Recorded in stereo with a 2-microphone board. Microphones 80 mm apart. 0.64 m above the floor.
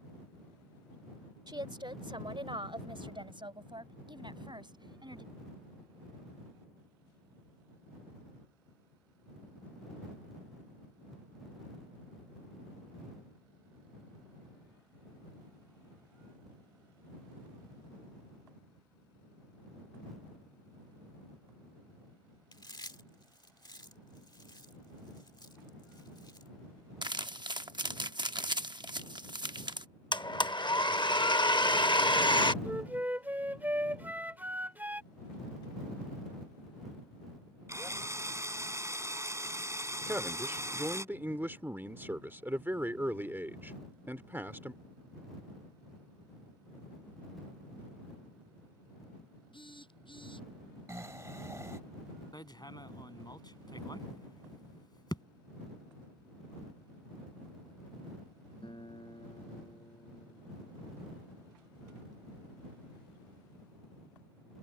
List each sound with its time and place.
1.5 s a woman speaking: 55° right (ahead or behind); by 5.2 s 60° right (ahead or behind)
22.5 s chewing: 55° left (ahead or behind)
27.0 s crumpling: 55° right (ahead or behind)
30.1 s a blender: 60° left (ahead or behind)
32.6 s a flute: 20° right (ahead or behind)
37.7 s a drill: 35° right (ahead or behind)
40.0 s a man speaking: 25° right (ahead or behind)
49.5 s a phone buzzing: 70° left (ahead or behind)
50.9 s snoring: 35° right (ahead or behind)
52.3 s hammering: 55° left (ahead or behind)
58.6 s a guitar: 80° left